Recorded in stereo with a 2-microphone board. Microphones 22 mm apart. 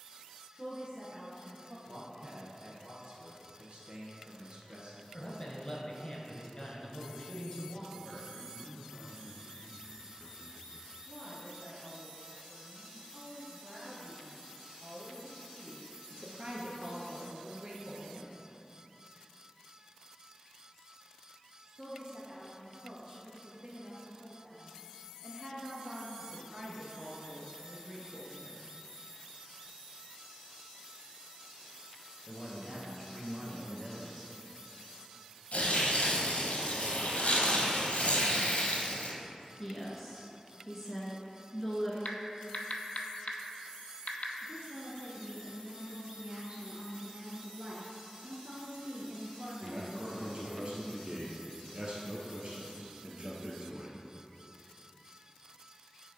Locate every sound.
0.6 s a woman speaking: 40° right (ahead or behind), 1.8 m; by 1.8 s 50° right (ahead or behind), 2 m
1.9 s a man speaking: 40° right (ahead or behind), 1.9 m
5.1 s a man speaking: 30° left (ahead or behind), 1.5 m
8.3 s a man speaking: 15° left (ahead or behind), 1.2 m
11.1 s a woman speaking: 5° right (ahead or behind), 2 m
16.1 s a woman speaking: 45° right (ahead or behind), 1.8 m
21.8 s a woman speaking: 35° right (ahead or behind), 2 m
26.2 s a woman speaking: 20° right (ahead or behind), 1.6 m
32.3 s a man speaking: centre (ahead or behind), 1.9 m
35.5 s tearing paper: 60° left (ahead or behind), 1.6 m
39.6 s a woman speaking: 5° left (ahead or behind), 1.4 m
42.0 s typing on a keyboard: 70° left (ahead or behind), 0.6 m
44.4 s a woman speaking: 40° right (ahead or behind), 1.5 m
49.6 s a man speaking: 40° right (ahead or behind), 1.7 m